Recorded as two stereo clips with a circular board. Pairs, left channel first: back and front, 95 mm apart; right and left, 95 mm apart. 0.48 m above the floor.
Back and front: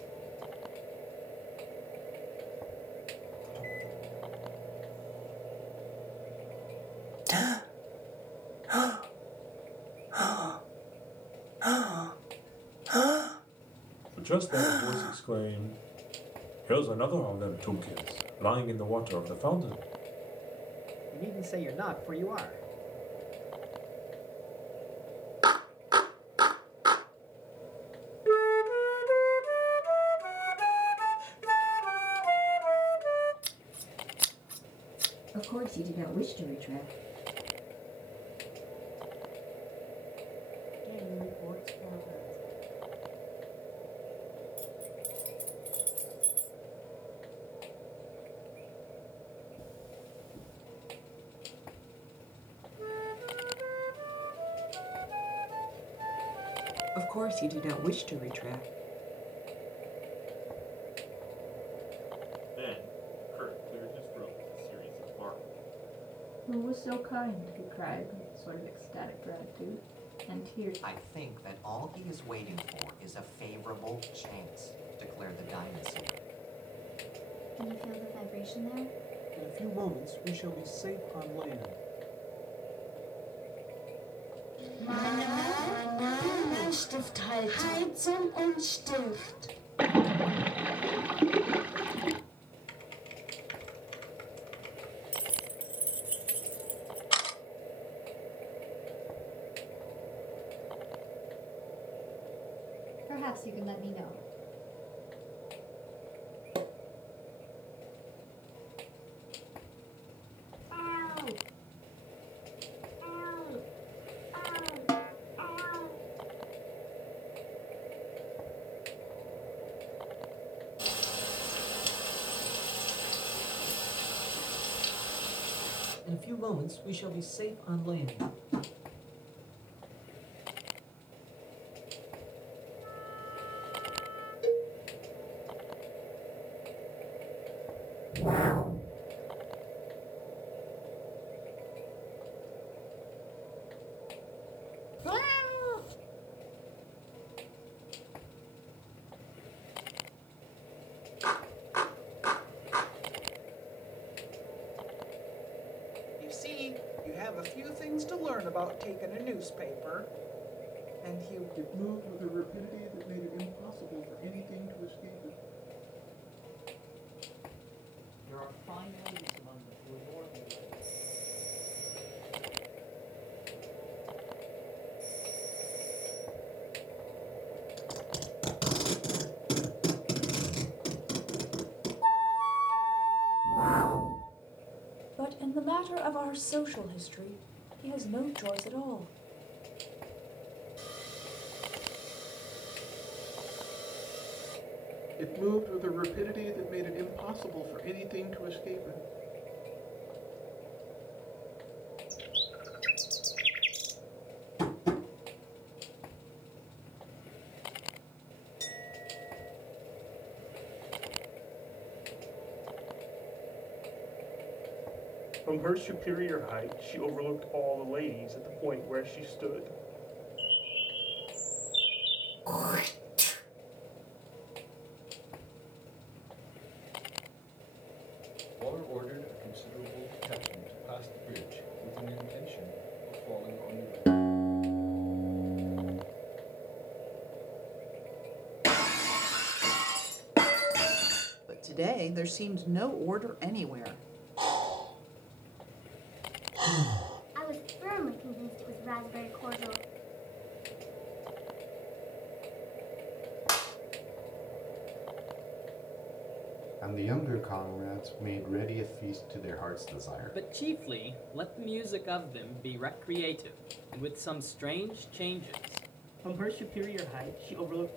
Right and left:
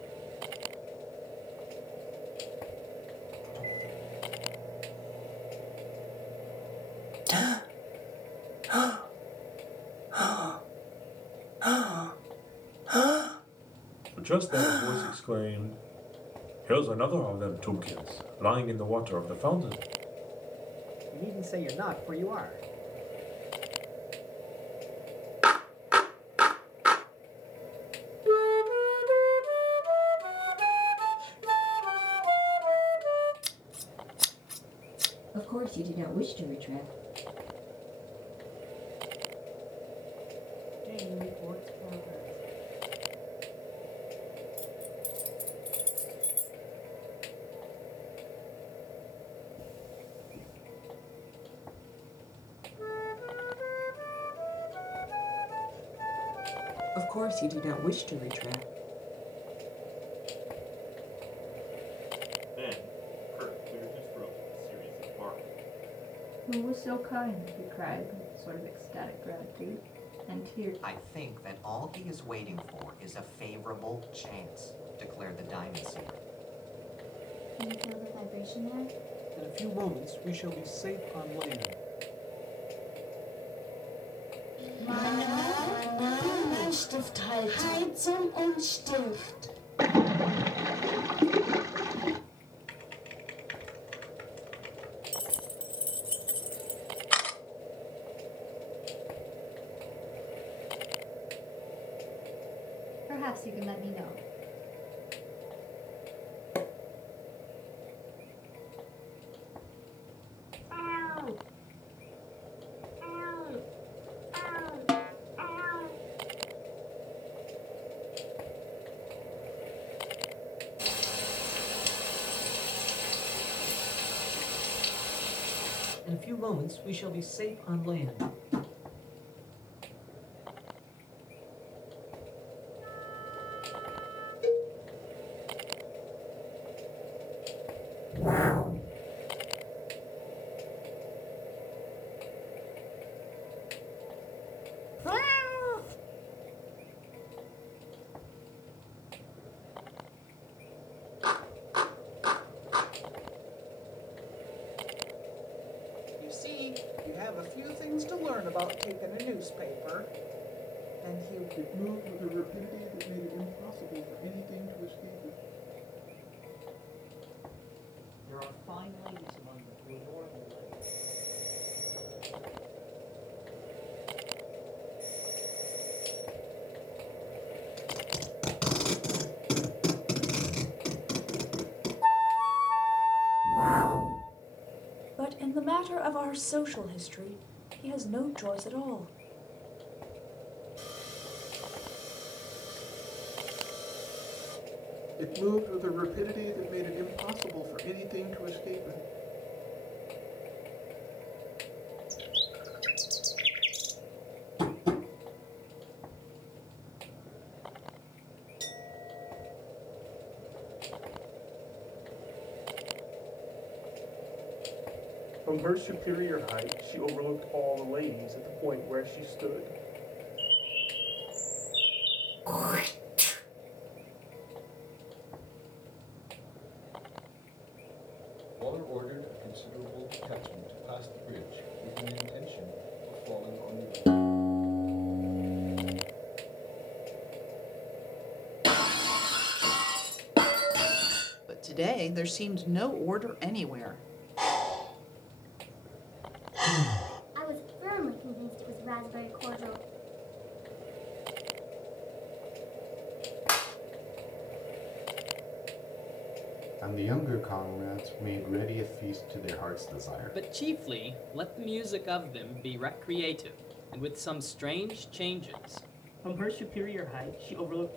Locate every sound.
3.4 s a microwave: 140° left, 5 m
7.3 s a gasp: 55° left, 1.0 m
14.2 s a man speaking: 165° left, 2 m
21.1 s a man speaking: 80° left, 0.9 m
25.4 s a clap: 15° left, 0.8 m
28.3 s a flute: 115° left, 0.7 m
33.4 s scissors: 10° left, 0.6 m
35.3 s a woman speaking: 110° left, 3.5 m
40.8 s a woman speaking: 165° left, 2 m
44.6 s keys jangling: 110° left, 1.2 m
49.6 s cutlery clinking: 140° left, 4 m
52.8 s a flute: 35° right, 0.6 m
57.0 s a woman speaking: 115° right, 1.6 m
62.6 s a man speaking: 160° left, 4.5 m
66.5 s a woman speaking: 155° left, 3 m
70.8 s a man speaking: 170° right, 2.5 m
77.6 s a woman speaking: 100° left, 1.1 m
79.4 s a man speaking: 25° left, 0.8 m
84.6 s a cupboard door: 135° right, 1.4 m
89.8 s a splash: 60° left, 0.7 m
92.7 s typing on a keyboard: 165° right, 3 m
95.1 s keys jangling: 75° right, 0.7 m
97.1 s a camera shutter: 165° right, 0.9 m
103.1 s a woman speaking: 165° left, 3.5 m
106.5 s a pop: 20° right, 0.5 m
110.6 s a cat meowing: 165° left, 1.4 m
114.9 s a snare drum: 175° left, 0.9 m
120.8 s frying: 155° left, 1.9 m
126.0 s a man speaking: 165° right, 2 m
128.2 s tapping: 140° left, 2.5 m
132.8 s a trumpet: 170° left, 3.5 m
134.4 s a cowbell: 150° right, 2 m
138.1 s a whoosh: 155° right, 2 m
145.0 s a cat meowing: 160° right, 0.6 m
151.2 s a clap: 120° left, 1.1 m
156.2 s a woman speaking: 95° left, 1.4 m
161.6 s a man speaking: 130° right, 2.5 m
168.3 s a man speaking: 120° left, 3.5 m
170.8 s a doorbell: 160° left, 3.5 m
177.8 s tape being pulled: 170° right, 2 m
182.0 s a flute: straight behind, 1.2 m
183.4 s a whoosh: 160° left, 2.5 m
185.2 s a woman speaking: 175° left, 1.6 m
190.8 s sawing: 145° left, 4.5 m
195.2 s a man speaking: 70° left, 1.5 m
202.1 s a bird: 105° left, 0.9 m
204.6 s tapping: 130° left, 5 m
208.6 s a clink: 120° left, 4.5 m
215.5 s a man speaking: 100° left, 1.6 m
220.4 s a bird: 155° right, 1.0 m
222.5 s throat clearing: 160° left, 1.8 m
228.6 s a man speaking: 115° left, 2.5 m
234.1 s a guitar: 110° left, 3 m
238.6 s breaking glass: 120° left, 1.5 m
241.5 s a woman speaking: 5° right, 0.7 m
244.4 s breathing: straight ahead, 1.0 m
247.3 s a woman speaking: 105° left, 2.5 m
253.5 s a clap: 155° right, 1.2 m
256.8 s a man speaking: 145° right, 2.5 m
260.3 s a man speaking: 175° left, 0.8 m
266.2 s a man speaking: 40° right, 1.3 m